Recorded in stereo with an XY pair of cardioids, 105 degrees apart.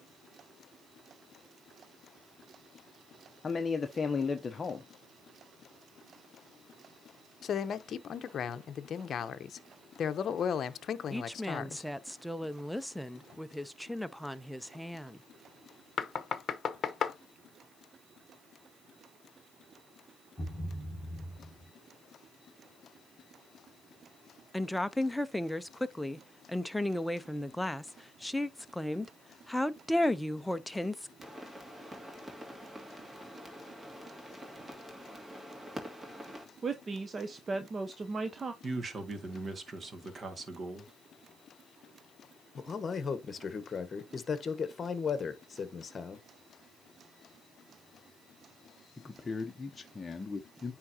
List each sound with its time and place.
3.4 s a man speaking: 30° left, 0.7 m
7.4 s a man speaking: 50° left, 0.8 m
11.1 s a woman speaking: straight ahead, 0.5 m
16.0 s knocking: 45° left, 1.0 m
20.4 s a thud: 5° left, 5.5 m
24.5 s a woman speaking: 5° left, 0.6 m
31.2 s a pop: 25° right, 2.5 m
36.6 s a woman speaking: 35° right, 0.7 m
38.6 s a man speaking: 40° right, 1.9 m
42.5 s a man speaking: 35° left, 1.4 m
49.0 s a man speaking: 20° left, 0.9 m